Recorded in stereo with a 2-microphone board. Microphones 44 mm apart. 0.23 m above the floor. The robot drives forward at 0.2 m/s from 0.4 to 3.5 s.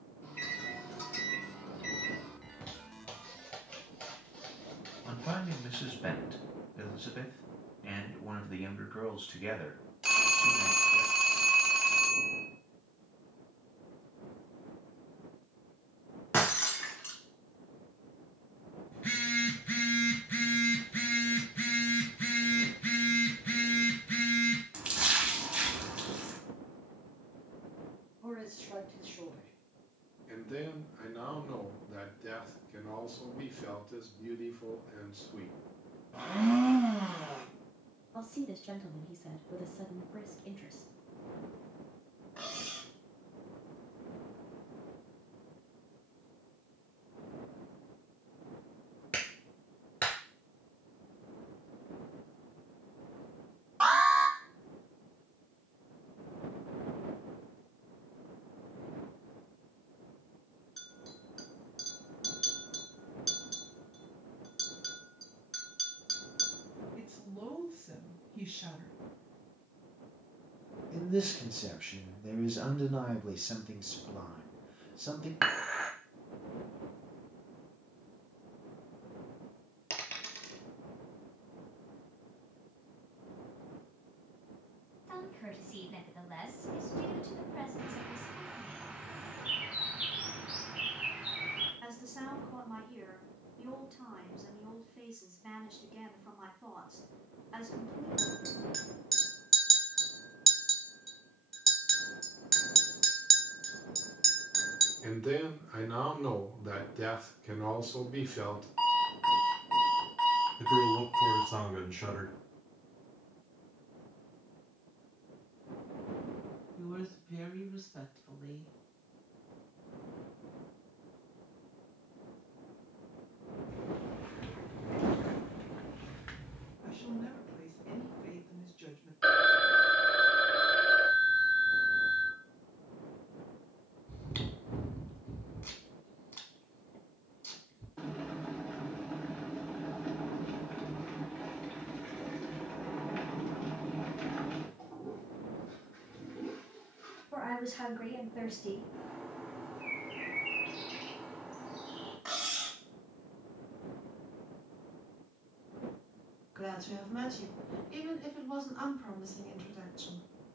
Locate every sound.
0.2 s a microwave: 60° left (ahead or behind), 1.7 m
2.4 s a zipper: 35° left (ahead or behind), 2 m
5.0 s a man speaking: 30° left (ahead or behind), 1.3 m
10.0 s a phone ringing: 10° right (ahead or behind), 0.7 m
16.3 s breaking glass: 65° left (ahead or behind), 0.9 m
18.9 s a phone buzzing: 60° left (ahead or behind), 0.7 m
24.7 s a splash: 25° right (ahead or behind), 0.7 m
28.2 s a man speaking: 35° right (ahead or behind), 1.3 m
30.3 s a man speaking: 5° left (ahead or behind), 1.3 m
36.1 s a blender: 30° right (ahead or behind), 1.1 m
38.1 s a woman speaking: 20° left (ahead or behind), 1.1 m
42.4 s cutlery clinking: 30° left (ahead or behind), 0.9 m
49.1 s a clap: 45° left (ahead or behind), 1.5 m
53.8 s an alarm: 20° right (ahead or behind), 1.3 m
60.8 s a clink: 10° left (ahead or behind), 1.1 m
67.0 s a woman speaking: 35° right (ahead or behind), 1.9 m
70.9 s a man speaking: 15° right (ahead or behind), 1.1 m
75.4 s dishes clattering: 5° left (ahead or behind), 0.7 m
79.9 s a dropped coin: 60° left (ahead or behind), 0.7 m
85.1 s a woman speaking: 50° left (ahead or behind), 2.5 m
87.8 s a bird: 25° right (ahead or behind), 1.9 m
91.8 s a woman speaking: 15° right (ahead or behind), 1.4 m
98.2 s a clink: 10° left (ahead or behind), 1.0 m
105.0 s a man speaking: centre (ahead or behind), 1.7 m
108.8 s an alarm clock: 35° left (ahead or behind), 0.8 m
110.6 s a man speaking: 10° right (ahead or behind), 1.7 m
116.8 s a woman speaking: 35° left (ahead or behind), 2.0 m
123.7 s footsteps: 15° left (ahead or behind), 0.9 m; by 126.7 s 85° left, 1.6 m
126.8 s a woman speaking: 25° right (ahead or behind), 1.5 m
129.2 s a phone ringing: 20° left (ahead or behind), 0.6 m
134.1 s chewing: 60° left (ahead or behind), 0.6 m
138.0 s boiling: 20° left (ahead or behind), 1.5 m
144.8 s a toilet flushing: 55° left (ahead or behind), 2 m
147.3 s a woman speaking: 5° right (ahead or behind), 1.2 m
148.9 s a bird: 15° right (ahead or behind), 1.7 m
152.2 s cutlery clinking: 15° right (ahead or behind), 1.1 m
156.6 s a woman speaking: 10° right (ahead or behind), 2 m